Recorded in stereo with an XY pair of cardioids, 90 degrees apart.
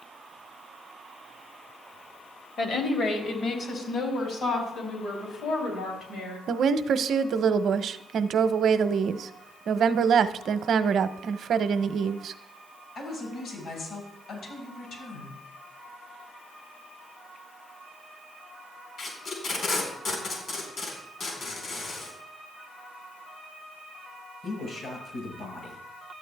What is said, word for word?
At any rate, it makes us no worse off than we were before, remarked Mare. The wind pursued the little bush and drove away the leaves. November left, then clambered up and fretted in the eaves. I was amusing myself until you returned. He was shot through the body.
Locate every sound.
2.6 s a woman speaking: 65° left, 2.5 m; by 6.4 s 70° left, 7.5 m
6.5 s a woman speaking: 70° right, 0.6 m
12.9 s a woman speaking: 70° left, 6 m
19.0 s tape being pulled: 60° left, 4 m
24.4 s a man speaking: 60° left, 5.5 m